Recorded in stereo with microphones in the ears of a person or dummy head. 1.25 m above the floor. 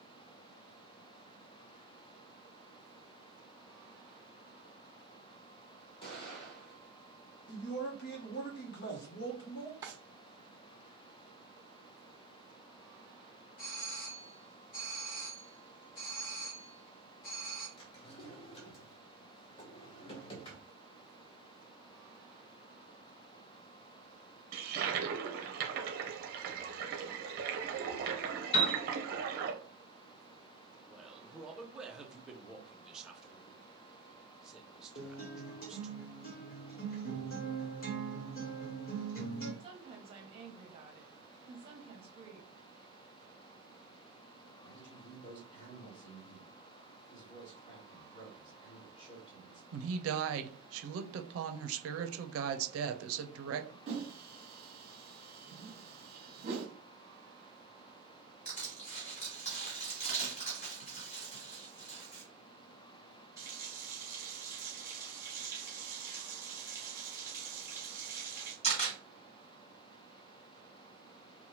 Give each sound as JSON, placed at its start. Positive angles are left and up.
{"t": 6.0, "sound": "an explosion", "side_deg": 25, "distance_m": 1.5}
{"t": 7.5, "sound": "a man speaking", "side_deg": 65, "distance_m": 0.9}
{"t": 9.8, "sound": "a drawer", "side_deg": -25, "distance_m": 0.6}
{"t": 13.6, "sound": "a doorbell", "side_deg": 50, "distance_m": 1.4}
{"t": 17.8, "sound": "a drawer", "side_deg": 25, "distance_m": 0.6}
{"t": 24.5, "sound": "a toilet flushing", "side_deg": -45, "distance_m": 0.7}
{"t": 28.5, "sound": "a piano", "side_deg": 35, "distance_m": 1.6}
{"t": 30.9, "sound": "a man speaking", "side_deg": -5, "distance_m": 0.5}
{"t": 35.0, "sound": "a guitar", "side_deg": 50, "distance_m": 1.1}
{"t": 39.6, "sound": "a woman speaking", "side_deg": -30, "distance_m": 0.9}
{"t": 44.6, "sound": "a man speaking", "side_deg": 45, "distance_m": 1.4}
{"t": 49.7, "sound": "a woman speaking", "side_deg": -65, "distance_m": 0.6}
{"t": 53.9, "sound": "a whoosh", "side_deg": -40, "distance_m": 0.9}
{"t": 58.5, "sound": "crushing", "side_deg": 40, "distance_m": 1.8}
{"t": 63.4, "sound": "a running tap", "side_deg": -15, "distance_m": 1.2}
{"t": 68.6, "sound": "a camera shutter", "side_deg": 35, "distance_m": 1.8}